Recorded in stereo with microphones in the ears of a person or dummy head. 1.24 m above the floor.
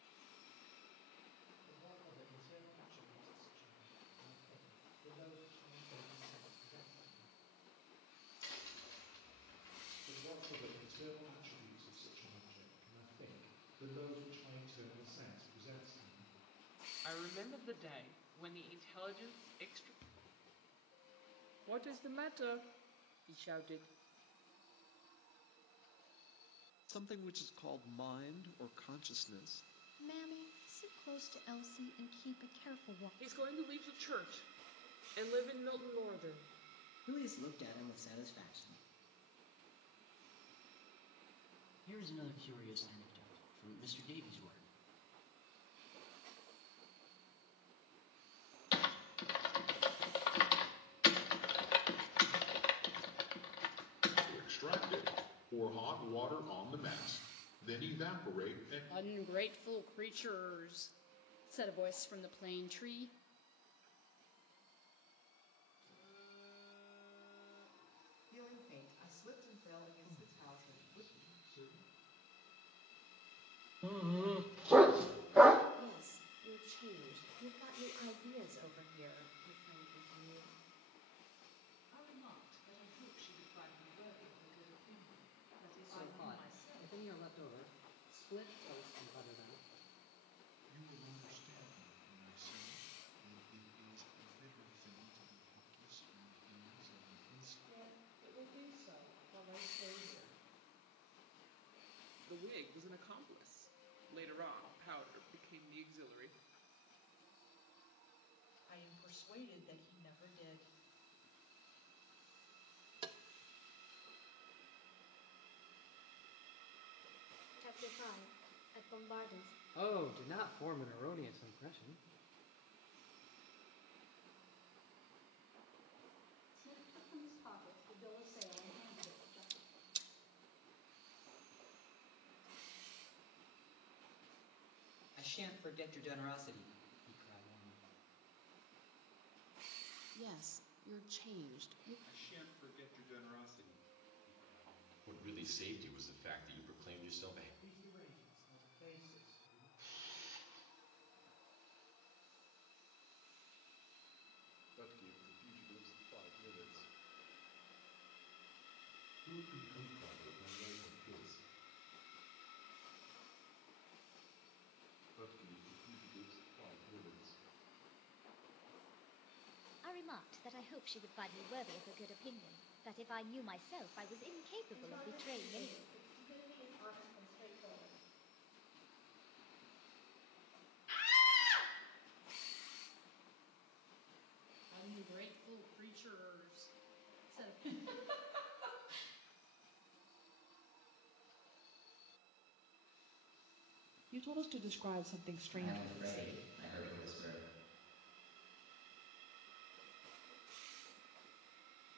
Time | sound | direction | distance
1.6 | a man speaking | 60° left (ahead or behind) | 7 m
8.4 | a crack | 25° left (ahead or behind) | 4.5 m
10.1 | a man speaking | 35° right (ahead or behind) | 8.5 m
17.0 | a woman speaking | 5° left (ahead or behind) | 1.7 m
20.0 | a thud | 50° left (ahead or behind) | 1.8 m
21.7 | a woman speaking | 65° right (ahead or behind) | 0.7 m
26.9 | a man speaking | 60° left (ahead or behind) | 0.5 m
30.0 | a woman speaking | 75° left (ahead or behind) | 0.7 m
33.2 | a woman speaking | 60° right (ahead or behind) | 0.9 m
37.1 | a man speaking | 75° left (ahead or behind) | 1.0 m
41.9 | a man speaking | 35° left (ahead or behind) | 3.5 m
48.7 | typing on a keyboard | 20° left (ahead or behind) | 0.7 m
54.3 | a man speaking | 40° left (ahead or behind) | 7.5 m
58.9 | a woman speaking | 45° left (ahead or behind) | 0.6 m
65.8 | a phone buzzing | 40° left (ahead or behind) | 3 m
68.3 | a man speaking | 60° left (ahead or behind) | 4.5 m
70.0 | a man speaking | 60° left (ahead or behind) | 2.5 m
73.8 | a dog barking | 10° right (ahead or behind) | 0.9 m
75.8 | a woman speaking | 50° right (ahead or behind) | 1.7 m
81.9 | a woman speaking | 90° left | 7 m
85.8 | a man speaking | 65° left (ahead or behind) | 1.2 m
90.7 | a man speaking | 65° right (ahead or behind) | 2 m
97.7 | a woman speaking | 35° right (ahead or behind) | 5.5 m
102.3 | a woman speaking | 65° right (ahead or behind) | 0.9 m
108.7 | a woman speaking | 55° left (ahead or behind) | 2.5 m
113.0 | tapping | 30° right (ahead or behind) | 0.7 m
117.6 | a woman speaking | 45° left (ahead or behind) | 1.1 m
119.8 | a man speaking | 35° left (ahead or behind) | 0.7 m
126.5 | a woman speaking | 15° left (ahead or behind) | 2.5 m
128.4 | a crack | 25° right (ahead or behind) | 0.7 m
135.2 | a man speaking | 55° left (ahead or behind) | 3.5 m
140.2 | a woman speaking | 70° right (ahead or behind) | 0.7 m
142.1 | a man speaking | 80° left | 6 m
145.1 | a man speaking | 50° right (ahead or behind) | 2.5 m
147.6 | a man speaking | 60° left (ahead or behind) | 4.5 m
149.8 | a camera shutter | 25° right (ahead or behind) | 2.5 m
154.8 | a man speaking | 40° left (ahead or behind) | 5 m
159.3 | a man speaking | 70° left (ahead or behind) | 9 m
165.2 | a man speaking | 30° left (ahead or behind) | 4 m
169.8 | a woman speaking | 5° left (ahead or behind) | 0.6 m
174.7 | a woman speaking | 25° left (ahead or behind) | 6.5 m
180.9 | a scream | 55° left (ahead or behind) | 7 m
184.7 | a woman speaking | 85° right | 2 m
187.6 | a giggle | 35° right (ahead or behind) | 3.5 m
194.1 | a woman speaking | 40° right (ahead or behind) | 0.8 m
195.5 | a man speaking | 60° right (ahead or behind) | 5.5 m